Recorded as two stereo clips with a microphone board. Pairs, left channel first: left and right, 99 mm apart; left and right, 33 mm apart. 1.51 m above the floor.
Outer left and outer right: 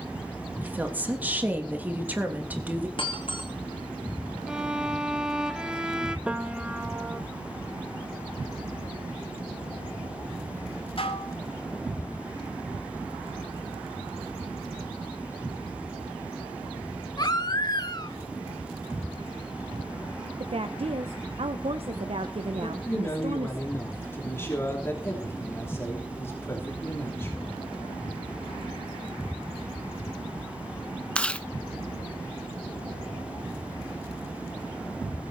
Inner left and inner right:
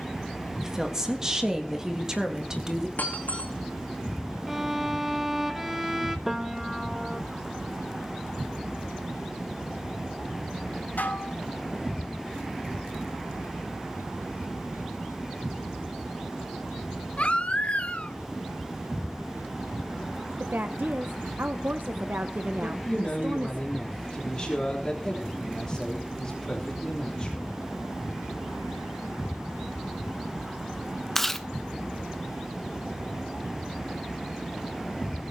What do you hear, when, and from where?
0.6 s a woman speaking: 15° right (ahead or behind), 3 m
3.0 s breaking glass: 60° left (ahead or behind), 4 m
4.5 s a violin: 5° right (ahead or behind), 1.0 m
6.3 s a piano: 10° right (ahead or behind), 1.0 m
11.0 s dishes clattering: 65° left (ahead or behind), 2.5 m
17.2 s a baby crying: 45° left (ahead or behind), 1.7 m
20.4 s a woman speaking: 70° right (ahead or behind), 1.1 m
22.6 s a man speaking: 25° left (ahead or behind), 3 m
31.1 s chewing: 10° left (ahead or behind), 0.8 m